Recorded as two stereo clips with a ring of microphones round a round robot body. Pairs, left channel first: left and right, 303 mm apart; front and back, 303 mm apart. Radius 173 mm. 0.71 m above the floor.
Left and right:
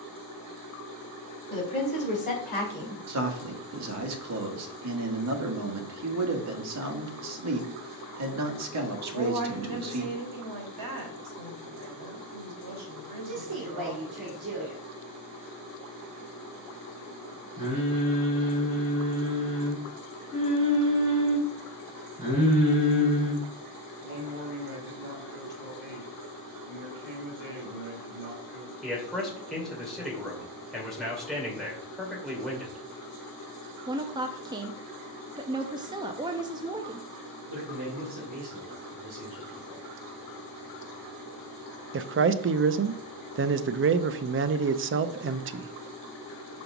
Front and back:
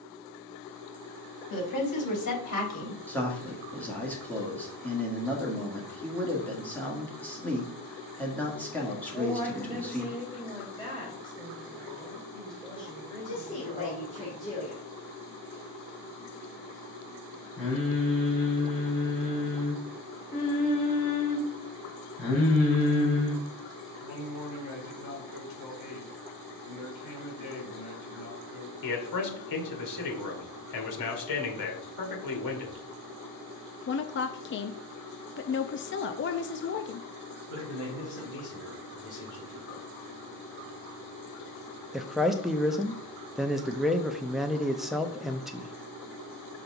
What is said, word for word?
For the princes were set packing. Softly, his eyes closed, and in another moment he would have been sound asleep had not Scollops raised oh, him to his feet. Like that, just see the way you treat Julia. Mm, mm, mm. One morning I did not cook till eight, and there came a day when I could not cook. He had frisked into the sitting room, and was now standing there, perfectly winded. One o'clock came, but no Priscilla or Missus Morgan. Look at the magnificent masonry of this ancient people. If Christ be risen, then is the grave of humanity itself empty.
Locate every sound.
1.5 s a woman speaking: 15° left, 3.5 m; by 3.0 s 35° left, 3 m
3.1 s a man speaking: 85° right, 1.5 m
9.1 s a woman speaking: 75° right, 3 m
13.2 s a woman speaking: 70° right, 2.5 m
17.6 s singing: 25° right, 4.5 m
24.0 s a man speaking: 30° right, 2.5 m
28.8 s a man speaking: straight ahead, 2 m
33.9 s a woman speaking: 20° right, 0.5 m
37.5 s a man speaking: 45° right, 2.5 m
41.9 s a man speaking: 90° right, 0.5 m